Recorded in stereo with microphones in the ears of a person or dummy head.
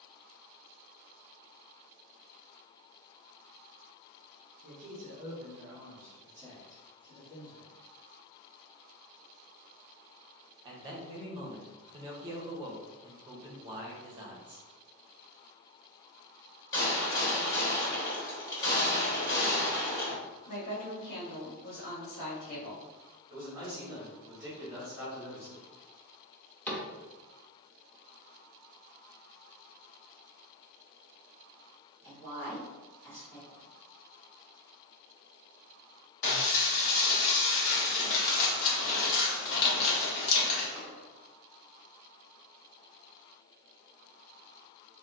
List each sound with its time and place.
4.6 s a man speaking: 40° right (ahead or behind), 0.5 m; by 7.7 s 30° left (ahead or behind), 1.7 m
10.7 s a man speaking: 20° right (ahead or behind), 0.7 m
16.7 s a gunshot: 20° left (ahead or behind), 1.1 m
20.5 s a woman speaking: 45° left (ahead or behind), 1.2 m
23.3 s a man speaking: 15° right (ahead or behind), 1.5 m
26.7 s a cupboard door: 10° left (ahead or behind), 0.7 m
32.0 s a woman speaking: 15° left (ahead or behind), 1.6 m
36.2 s dishes clattering: 50° left (ahead or behind), 1.1 m
40.8 s tapping: 5° right (ahead or behind), 0.8 m